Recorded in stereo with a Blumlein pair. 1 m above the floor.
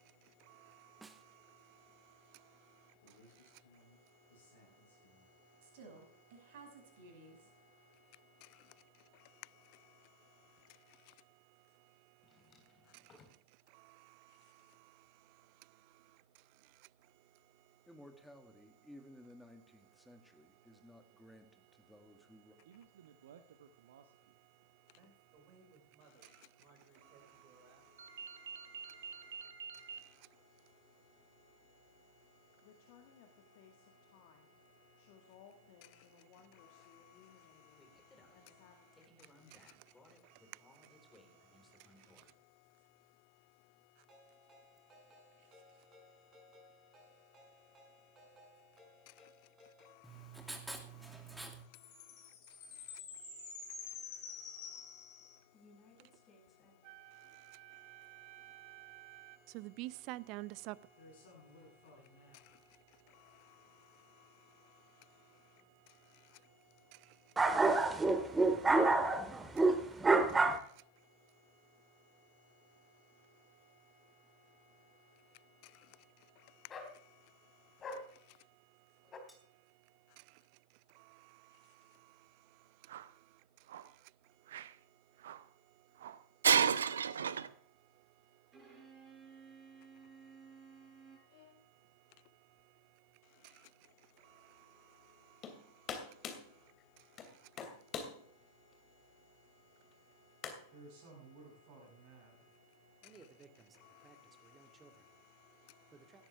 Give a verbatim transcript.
Still, it has its beauties. Immortality, even in the nineteenth century, is not granted to those who... Even to the neglect of her philosophy. That's the way with Mother, Marjorie said to Dora. The turning of the face of time shows all things in a wondrously illuminated... We picked it up, and taking your arm back, brought it with all of its weight against the front door. So the beast sat down to supper. There is some little fighting There is some would have thought it mad. Many of the victims of the practice were young children. For the trap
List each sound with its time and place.
1.0 s a snare drum: 10° right, 1.1 m
3.0 s a man speaking: 65° left, 10 m
5.6 s a woman speaking: 55° right, 6 m
12.2 s a drawer: 25° left, 3.5 m
17.9 s a man speaking: 5° left, 2 m
22.6 s a man speaking: 60° right, 1.1 m
25.0 s a man speaking: 45° right, 5 m
28.0 s a ringtone: 65° right, 1.8 m
32.6 s a woman speaking: 45° left, 1.8 m
37.8 s a man speaking: 15° left, 4 m
44.1 s a ringtone: 20° right, 7 m
50.0 s writing: straight ahead, 2.5 m
51.7 s a chime: 45° left, 6 m
55.5 s a woman speaking: 25° left, 7 m
56.8 s a flute: 45° right, 0.8 m
59.5 s a woman speaking: 40° right, 0.6 m
61.0 s a man speaking: 55° left, 9.5 m
67.4 s a dog barking: 10° right, 1.6 m
76.7 s a dog barking: 25° left, 3 m
79.3 s cutlery clinking: straight ahead, 4 m
82.9 s a whoosh: 60° right, 0.6 m
86.4 s breaking glass: 70° right, 0.8 m
88.5 s a violin: 20° right, 7 m
91.3 s a violin: 60° left, 7.5 m
95.4 s hammering: 30° left, 2.5 m
100.7 s a man speaking: 45° right, 6.5 m
103.0 s a man speaking: 15° right, 2 m